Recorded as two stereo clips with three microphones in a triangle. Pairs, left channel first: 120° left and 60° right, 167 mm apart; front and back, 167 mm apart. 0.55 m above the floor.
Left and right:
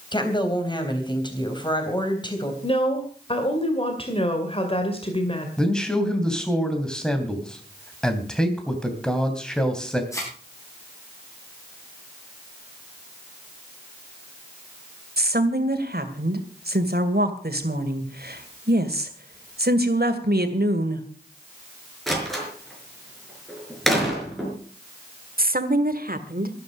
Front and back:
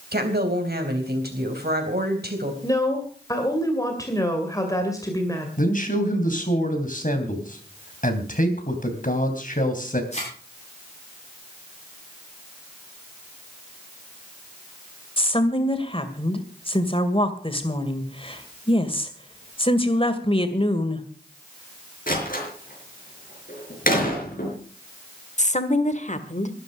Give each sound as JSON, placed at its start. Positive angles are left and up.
{"t": 0.1, "sound": "a woman speaking", "azimuth_deg": 180, "distance_m": 3.5}
{"t": 2.6, "sound": "a woman speaking", "azimuth_deg": 70, "distance_m": 2.5}
{"t": 5.6, "sound": "a man speaking", "azimuth_deg": 35, "distance_m": 3.0}
{"t": 10.1, "sound": "a thud", "azimuth_deg": 50, "distance_m": 7.0}
{"t": 15.2, "sound": "a woman speaking", "azimuth_deg": -55, "distance_m": 2.0}
{"t": 22.1, "sound": "a door slam", "azimuth_deg": 30, "distance_m": 5.0}
{"t": 25.4, "sound": "a woman speaking", "azimuth_deg": -40, "distance_m": 1.5}